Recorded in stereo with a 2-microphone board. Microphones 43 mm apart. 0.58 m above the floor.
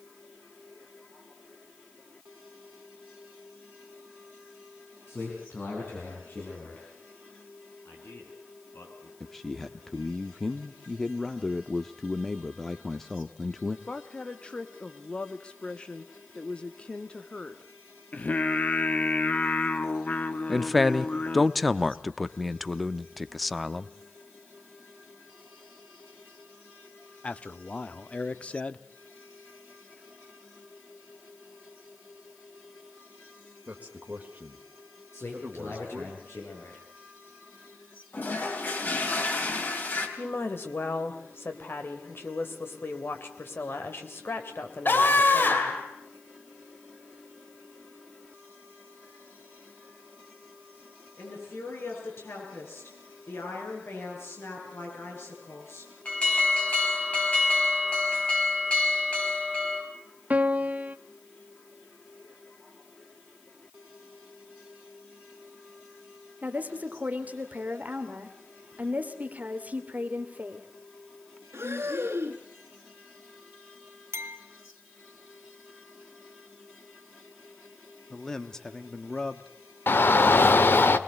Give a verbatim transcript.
Sleep till I return, she murmured. I did, but if she had to leave him, he had rather it was to a neighbor like myself than to it. Buck had a trick of love expression that was akin to hurt. And Fanny, don't tell Mark to put me into a lunatic asylum. After a while, Eric said, "That's the question." Sleep till I return, she murmured. You might as well, said Patty, and she listlessly watched Priscilla as she scratched out the nail of the pen. In the fury of the tempest, the iron bands snapped like icicles. Now this was according to the prayer of Alma, and this because he prayed in faith. The limbs having been rubbed.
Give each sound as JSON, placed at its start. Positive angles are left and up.
{"t": 5.1, "sound": "a man speaking", "side_deg": 60, "distance_m": 5.5}
{"t": 7.8, "sound": "a man speaking", "side_deg": 70, "distance_m": 6.0}
{"t": 9.2, "sound": "a man speaking", "side_deg": 10, "distance_m": 0.9}
{"t": 13.9, "sound": "a woman speaking", "side_deg": 25, "distance_m": 1.2}
{"t": 18.1, "sound": "singing", "side_deg": 35, "distance_m": 1.0}
{"t": 20.5, "sound": "a man speaking", "side_deg": 0, "distance_m": 0.7}
{"t": 27.2, "sound": "a man speaking", "side_deg": 30, "distance_m": 0.8}
{"t": 33.7, "sound": "a man speaking", "side_deg": -35, "distance_m": 2.0}
{"t": 35.1, "sound": "a man speaking", "side_deg": 75, "distance_m": 10.0}
{"t": 38.1, "sound": "a toilet flushing", "side_deg": 50, "distance_m": 3.5}
{"t": 40.2, "sound": "a woman speaking", "side_deg": 60, "distance_m": 2.5}
{"t": 44.9, "sound": "a scream", "side_deg": 55, "distance_m": 2.0}
{"t": 51.2, "sound": "a woman speaking", "side_deg": 80, "distance_m": 9.0}
{"t": 56.0, "sound": "an alarm", "side_deg": 25, "distance_m": 6.5}
{"t": 60.3, "sound": "a piano", "side_deg": -35, "distance_m": 0.9}
{"t": 66.4, "sound": "a woman speaking", "side_deg": -40, "distance_m": 2.5}
{"t": 71.5, "sound": "breathing", "side_deg": -75, "distance_m": 3.0}
{"t": 74.1, "sound": "a clink", "side_deg": -80, "distance_m": 1.9}
{"t": 78.1, "sound": "a man speaking", "side_deg": 15, "distance_m": 1.1}
{"t": 79.9, "sound": "a shout", "side_deg": 55, "distance_m": 1.4}